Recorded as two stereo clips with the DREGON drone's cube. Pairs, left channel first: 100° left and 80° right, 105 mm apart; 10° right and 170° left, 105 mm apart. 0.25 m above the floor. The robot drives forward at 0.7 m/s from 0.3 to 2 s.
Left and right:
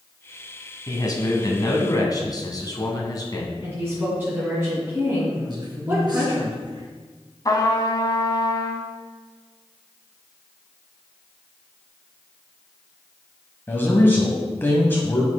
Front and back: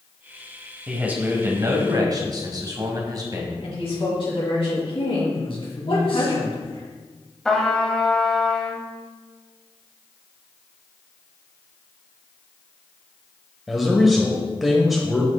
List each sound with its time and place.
0.9 s a man speaking: 95° left, 1.4 m; by 3.5 s 135° left, 1.6 m
3.6 s a woman speaking: 10° right, 2.5 m
5.3 s a man speaking: 35° right, 2.5 m
7.5 s a trumpet: 70° left, 1.0 m
13.7 s a man speaking: 85° left, 1.1 m